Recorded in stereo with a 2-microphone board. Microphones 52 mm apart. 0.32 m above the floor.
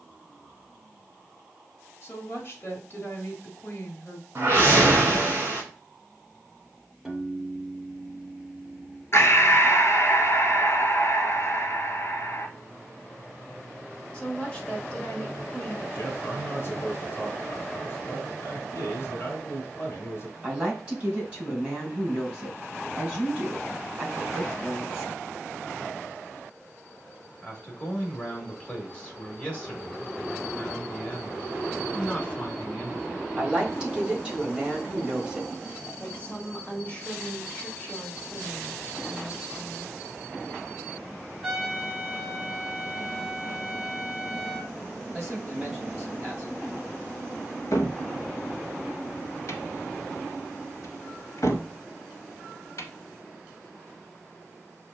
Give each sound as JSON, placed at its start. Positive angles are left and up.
{"t": 2.0, "sound": "a woman speaking", "side_deg": 40, "distance_m": 1.2}
{"t": 4.3, "sound": "a whoosh", "side_deg": -35, "distance_m": 1.6}
{"t": 7.0, "sound": "a piano", "side_deg": -10, "distance_m": 0.7}
{"t": 9.1, "sound": "breathing", "side_deg": 50, "distance_m": 0.8}
{"t": 14.1, "sound": "a woman speaking", "side_deg": 20, "distance_m": 1.3}
{"t": 15.9, "sound": "a man speaking", "side_deg": 45, "distance_m": 1.5}
{"t": 20.4, "sound": "a woman speaking", "side_deg": -20, "distance_m": 2.5}
{"t": 27.4, "sound": "a man speaking", "side_deg": 20, "distance_m": 1.1}
{"t": 33.4, "sound": "a woman speaking", "side_deg": -20, "distance_m": 1.2}
{"t": 36.0, "sound": "a woman speaking", "side_deg": 25, "distance_m": 1.2}
{"t": 41.4, "sound": "a trumpet", "side_deg": -5, "distance_m": 1.7}
{"t": 45.1, "sound": "a man speaking", "side_deg": -15, "distance_m": 2.5}
{"t": 47.7, "sound": "a cupboard door", "side_deg": 65, "distance_m": 0.6}